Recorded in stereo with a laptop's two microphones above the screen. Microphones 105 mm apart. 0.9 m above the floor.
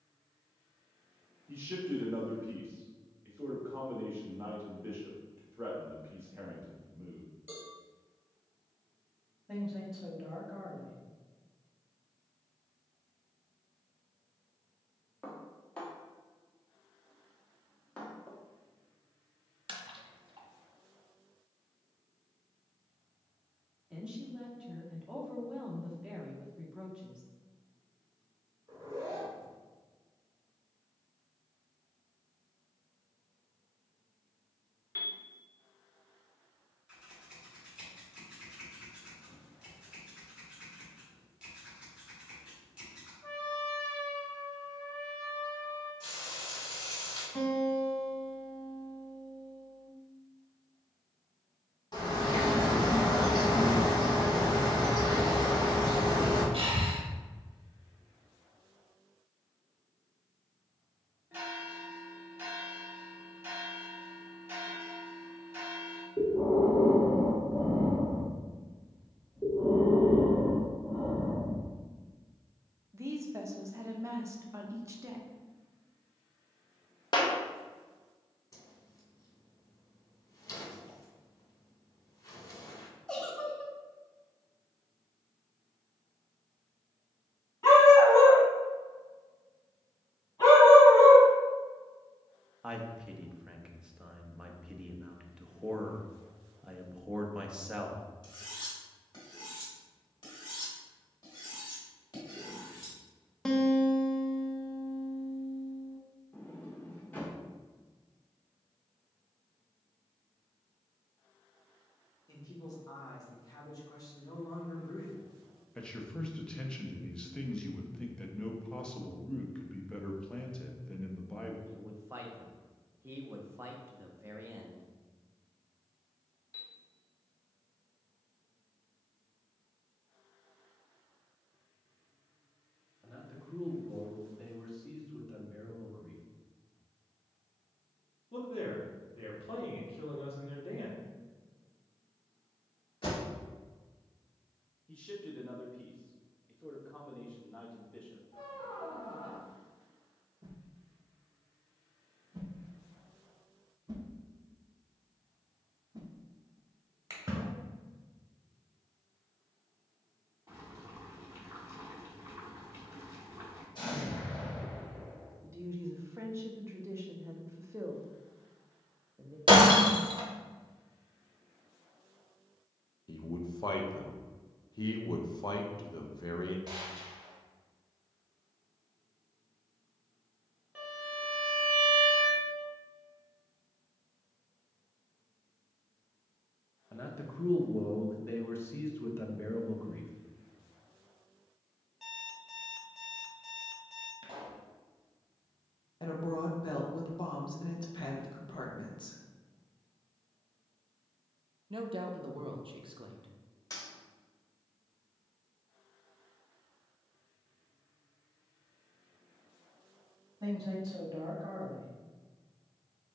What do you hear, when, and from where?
1.5 s a man speaking: 25° right (ahead or behind), 1.5 m
7.5 s a cowbell: 20° right (ahead or behind), 1.1 m
9.5 s a man speaking: 5° right (ahead or behind), 1.9 m
15.2 s dishes clattering: 10° left (ahead or behind), 0.9 m
19.7 s a splash: 55° right (ahead or behind), 0.6 m
23.9 s a woman speaking: 10° right (ahead or behind), 1.6 m
28.7 s a zipper: 35° right (ahead or behind), 1.3 m
35.0 s a piano: 25° right (ahead or behind), 1.0 m
36.9 s scissors: 10° right (ahead or behind), 1.9 m
43.2 s a trumpet: 15° left (ahead or behind), 1.9 m
46.0 s frying: 50° left (ahead or behind), 1.7 m
47.4 s a guitar: 15° left (ahead or behind), 1.7 m
51.9 s a bird: 45° left (ahead or behind), 1.0 m
56.5 s breathing: 65° right (ahead or behind), 0.8 m
61.3 s a bell: 20° right (ahead or behind), 1.5 m
66.2 s breathing: 20° left (ahead or behind), 1.0 m
72.9 s a woman speaking: 30° right (ahead or behind), 0.7 m
77.1 s a clap: 50° left (ahead or behind), 0.6 m
78.5 s a whoosh: 35° left (ahead or behind), 1.6 m
83.1 s a giggle: 10° left (ahead or behind), 0.6 m
87.6 s a dog barking: 35° left (ahead or behind), 1.8 m
92.6 s a man speaking: 10° right (ahead or behind), 0.8 m
98.2 s cutlery clinking: 45° left (ahead or behind), 1.8 m
103.5 s a guitar: 5° left (ahead or behind), 0.7 m
106.3 s a sliding door: 20° left (ahead or behind), 1.2 m
112.3 s a man speaking: 35° left (ahead or behind), 1.4 m
115.8 s a man speaking: 10° left (ahead or behind), 0.9 m
121.7 s a man speaking: 25° right (ahead or behind), 0.9 m
126.5 s a piano: 35° left (ahead or behind), 0.7 m
133.0 s a man speaking: centre (ahead or behind), 2 m
138.3 s a man speaking: 70° left (ahead or behind), 1.3 m
143.0 s an alarm: 55° left (ahead or behind), 1.3 m
144.9 s a man speaking: 10° left (ahead or behind), 1.4 m
148.3 s a squeak: 60° left (ahead or behind), 1.6 m
150.4 s a whoosh: 40° right (ahead or behind), 0.6 m
157.1 s a splash: 35° right (ahead or behind), 1.2 m
160.5 s boiling: 30° right (ahead or behind), 1.2 m
163.8 s an explosion: 50° left (ahead or behind), 1.2 m
165.4 s a woman speaking: 25° right (ahead or behind), 0.8 m
169.5 s breaking glass: 55° right (ahead or behind), 0.9 m
173.1 s a man speaking: 45° left (ahead or behind), 0.5 m
176.7 s a gunshot: 45° right (ahead or behind), 1.0 m
180.8 s a violin: 10° right (ahead or behind), 1.0 m
186.9 s a man speaking: 25° left (ahead or behind), 0.7 m
192.0 s an alarm clock: 5° right (ahead or behind), 0.9 m
194.2 s a pop: 50° right (ahead or behind), 1.1 m
196.0 s a woman speaking: 50° left (ahead or behind), 0.8 m
201.7 s a woman speaking: 55° right (ahead or behind), 0.6 m
203.7 s a dropped coin: 35° left (ahead or behind), 0.8 m
210.4 s a man speaking: 40° right (ahead or behind), 1.7 m